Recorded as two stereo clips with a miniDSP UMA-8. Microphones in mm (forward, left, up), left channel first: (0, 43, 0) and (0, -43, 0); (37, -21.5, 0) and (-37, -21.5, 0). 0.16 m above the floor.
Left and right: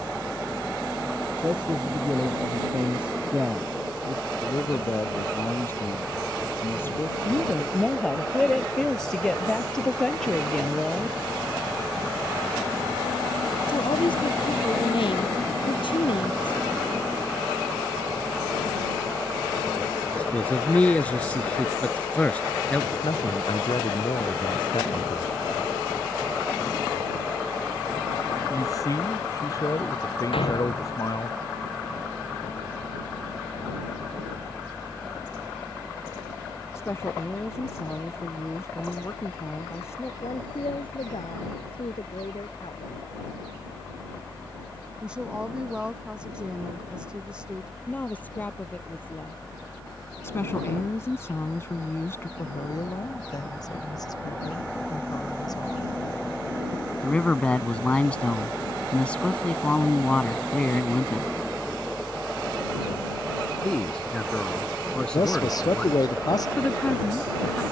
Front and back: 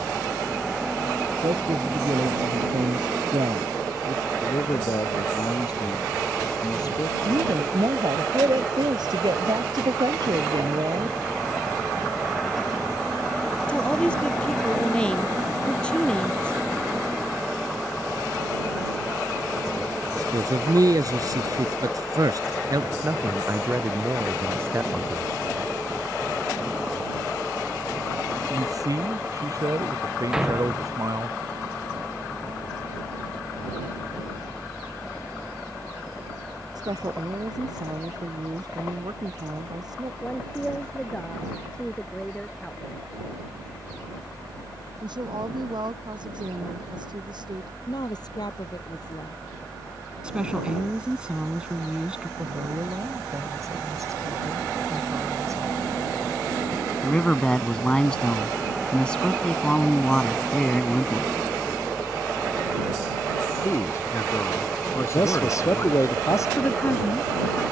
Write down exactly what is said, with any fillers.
Let's just give you a little context. Yeah, this riverbed was mentioned in the You scripture. don't know how hard it is to get back to the country again, right? So all these good people remain for two minutes. Stay with me as a secret, but first, there was nothing I dreaded more than a stepmother. You see, she said with a faint shadow of a smile. Special airs and songs were used during working time as Snoqualm hailed the gods through the greater tower. And so all be well cross-examined as to the sleep, not a scrap of it was left. Special airs and songs were used to prefer your welfare, said Missus Cooper in following song. The riverbed was limestone, and the swiftly flowing water clear and limpid. These, after all, are Thus was swords, swept not away the past. For the present, the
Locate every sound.
1.4 s a man speaking: 170° right
4.4 s a man speaking: 25° left
7.2 s a woman speaking: 170° left
13.7 s a woman speaking: 75° left
20.1 s a man speaking: 160° left
23.0 s a man speaking: 120° left
28.5 s a man speaking: 140° left
30.3 s a door slam: 100° left
36.8 s a woman speaking: 150° left
40.2 s a woman speaking: 80° left
45.0 s a woman speaking: 170° right
47.9 s a woman speaking: 20° left
50.2 s a woman speaking: 115° left
52.4 s a woman speaking: 135° left
57.0 s a man speaking: 45° left
63.6 s a man speaking: 15° left
65.1 s a man speaking: 45° left
66.6 s a woman speaking: 25° left